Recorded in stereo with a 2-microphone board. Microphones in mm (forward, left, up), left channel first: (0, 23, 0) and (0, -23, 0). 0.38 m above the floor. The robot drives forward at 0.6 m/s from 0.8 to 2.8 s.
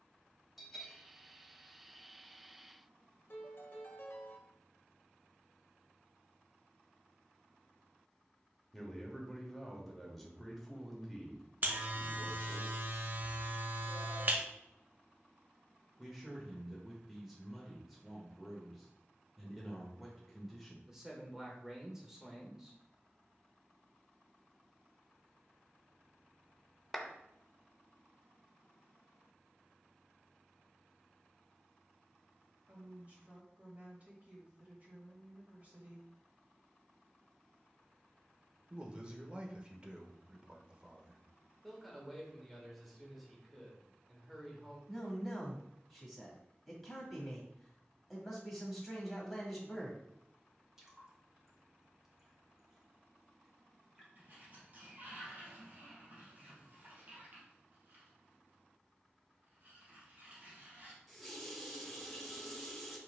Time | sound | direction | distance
0.6 | a bell | centre (ahead or behind) | 0.9 m
3.3 | a piano | 55° left (ahead or behind) | 0.8 m
8.7 | a man speaking | centre (ahead or behind) | 1.2 m
11.6 | a buzzer | 40° right (ahead or behind) | 0.5 m
16.0 | a man speaking | 5° right (ahead or behind) | 1.0 m
20.9 | a man speaking | 10° right (ahead or behind) | 0.8 m
26.9 | a clap | centre (ahead or behind) | 0.6 m
32.7 | a woman speaking | 35° right (ahead or behind) | 2 m
38.7 | a man speaking | 25° right (ahead or behind) | 0.8 m
41.6 | a man speaking | centre (ahead or behind) | 1.4 m
44.9 | a man speaking | centre (ahead or behind) | 1.9 m
50.8 | a splash | 10° right (ahead or behind) | 1.4 m
54.1 | a sliding door | 35° right (ahead or behind) | 2.5 m
61.1 | a running tap | 5° right (ahead or behind) | 2 m